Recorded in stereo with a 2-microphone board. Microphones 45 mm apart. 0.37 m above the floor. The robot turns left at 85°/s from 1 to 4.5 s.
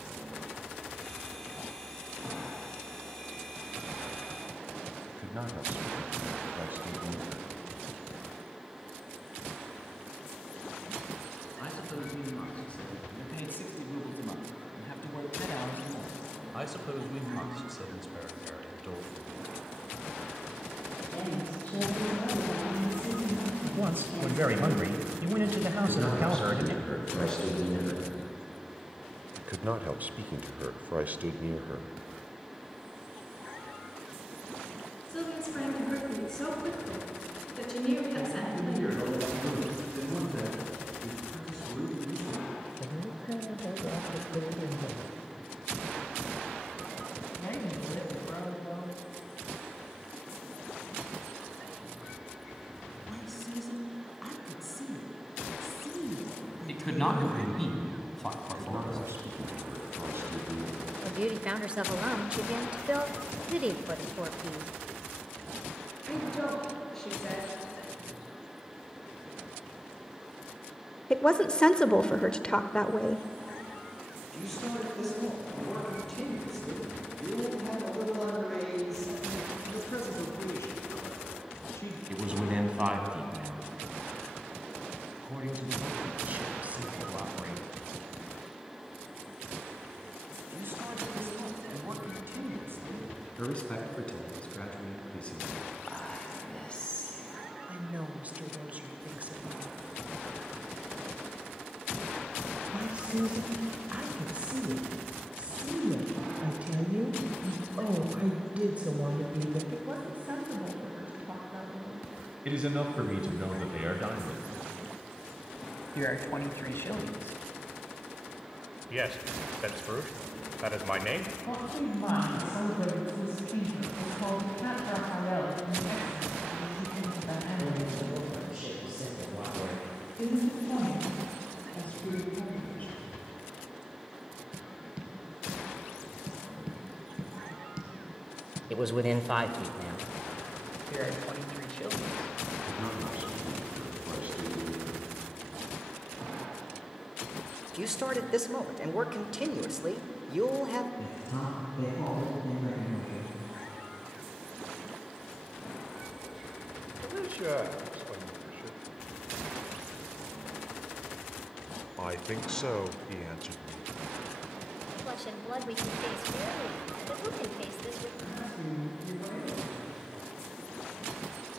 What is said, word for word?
Could not have I suppose we must, said We're paid sixty rubles a month and have to work ten hours more. I suppose we must, said Miss Berengaria dolefully. Once, when very hungry, he went into the house of a cowherd and ate her, for I stood near her. I could not help speaking to her, for I stood near her. Sylvia sprang to her feet so quickly that Genevieve sat in the mirror. Could not have been me, thought Bartholomew. When Beauty found herself alone, she began to feel pity for the poor peas. I don't, she said. It wasn't sensible for her to talk that way. You started this whole war continuously. You had a little unraised in the presence of creation. It was within five feet now. According to the her respect for Ted was gradually increasing. Ah, yes. I know Mister Roser thinks of me. Why, Susan, I can see it. See it, I tell you. Oh, I did so want to be, but it wasn't sensible for her to talk that way. It is enough for me to know that they are diamonds. Here are twenty-three shillings. Yes, said Scrooge. That is my name. What in mind celebrates this kingdom is called Cat Raphael in Texas, which is the animal of the workmanship of simple water. It is the point as true language. It was within five feet now. Here are twenty-three children. If you start at this moment and work continuously, you'll have... Delicious, I think so, he answered me. Flesh and blood we can face fairly, but who can face this with...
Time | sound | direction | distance
5.1 | a man speaking | 45° right (ahead or behind) | 1.7 m
11.6 | a man speaking | 30° left (ahead or behind) | 4 m
13.1 | a man speaking | 45° left (ahead or behind) | 3 m
16.5 | a man speaking | 5° right (ahead or behind) | 2 m
21.1 | a woman speaking | 35° left (ahead or behind) | 9.5 m
23.8 | a man speaking | 55° right (ahead or behind) | 1.6 m
25.7 | a man speaking | 20° left (ahead or behind) | 6 m
29.4 | a man speaking | 40° right (ahead or behind) | 1.0 m
35.1 | a woman speaking | 10° left (ahead or behind) | 5.5 m
38.1 | a man speaking | 5° left (ahead or behind) | 5 m
42.8 | a woman speaking | 35° left (ahead or behind) | 1.6 m
47.4 | a man speaking | 45° left (ahead or behind) | 3 m
53.1 | a woman speaking | centre (ahead or behind) | 3 m
56.7 | a man speaking | 10° left (ahead or behind) | 3 m
58.4 | a man speaking | 65° right (ahead or behind) | 3.5 m
61.0 | a woman speaking | 25° right (ahead or behind) | 1.0 m
66.1 | a woman speaking | 10° left (ahead or behind) | 5 m
71.1 | a woman speaking | 20° left (ahead or behind) | 1.0 m
74.3 | a man speaking | 5° left (ahead or behind) | 8.5 m
79.6 | a man speaking | 80° left | 4 m
82.1 | a man speaking | 25° right (ahead or behind) | 2.5 m
85.2 | a man speaking | 35° right (ahead or behind) | 3 m
90.5 | a man speaking | 55° right (ahead or behind) | 3 m
93.4 | a man speaking | 25° left (ahead or behind) | 3.5 m
95.9 | whispering | 25° left (ahead or behind) | 2.5 m
97.7 | a woman speaking | 35° right (ahead or behind) | 1.8 m
102.7 | a woman speaking | 30° right (ahead or behind) | 2.0 m
109.7 | a woman speaking | 40° right (ahead or behind) | 2.5 m
112.5 | a man speaking | 25° right (ahead or behind) | 2.0 m
116.0 | a man speaking | 60° left (ahead or behind) | 2.0 m
118.9 | a man speaking | 5° right (ahead or behind) | 1.4 m
121.4 | a woman speaking | 55° left (ahead or behind) | 3 m
127.5 | a man speaking | 15° right (ahead or behind) | 6.5 m
130.2 | a woman speaking | 35° left (ahead or behind) | 7.5 m
134.5 | tapping | 20° right (ahead or behind) | 2.5 m
138.7 | a man speaking | 10° right (ahead or behind) | 1.0 m
140.9 | a man speaking | 20° left (ahead or behind) | 2.0 m
142.5 | a man speaking | 35° right (ahead or behind) | 3.5 m
147.7 | a man speaking | 10° right (ahead or behind) | 1.3 m
151.0 | a man speaking | 75° left (ahead or behind) | 4.5 m
157.0 | a man speaking | 35° right (ahead or behind) | 1.5 m
162.0 | a man speaking | 15° left (ahead or behind) | 0.8 m
165.1 | a woman speaking | centre (ahead or behind) | 1.7 m
168.2 | a man speaking | 45° left (ahead or behind) | 7 m